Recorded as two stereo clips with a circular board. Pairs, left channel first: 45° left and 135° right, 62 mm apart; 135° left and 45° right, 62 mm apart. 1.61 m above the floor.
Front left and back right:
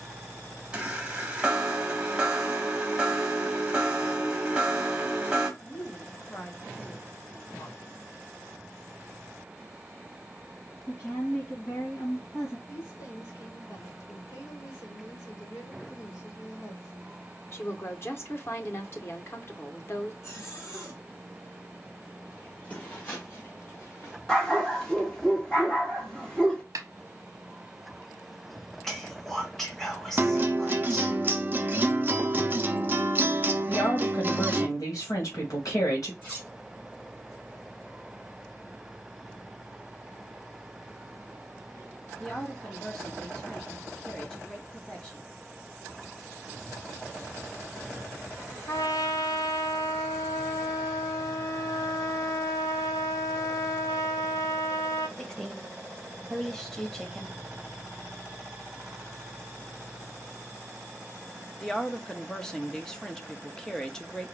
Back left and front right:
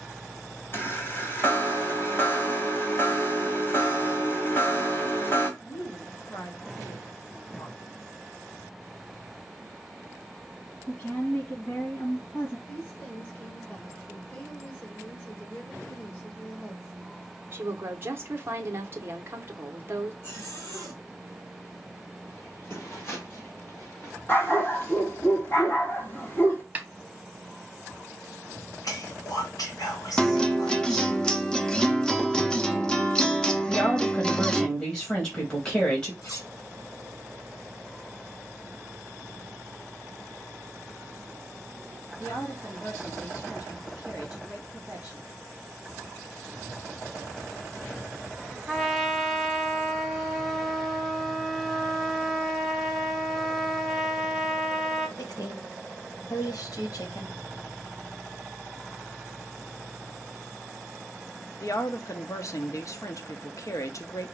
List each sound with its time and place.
0.7 s a chime: 160° left, 1.4 m
5.6 s a woman speaking: 100° left, 1.3 m
10.9 s a woman speaking: 70° left, 2.5 m
12.7 s a woman speaking: 75° left, 2 m
17.5 s a woman speaking: 5° left, 1.0 m
20.2 s a zipper: 85° left, 3.5 m
22.3 s footsteps: 110° left, 2.5 m; by 24.2 s 85° left, 3 m
24.3 s a dog barking: 115° left, 1.3 m
26.8 s a snare drum: 115° right, 0.7 m
28.8 s whispering: 130° left, 1.3 m
30.2 s a guitar: 155° right, 0.6 m
33.7 s a woman speaking: 70° left, 2 m
36.2 s cutlery clinking: 110° left, 2.5 m
42.2 s a woman speaking: 125° left, 2 m
48.7 s a trumpet: 50° left, 0.8 m
55.2 s a woman speaking: 130° left, 1.4 m
61.6 s a woman speaking: 125° left, 0.8 m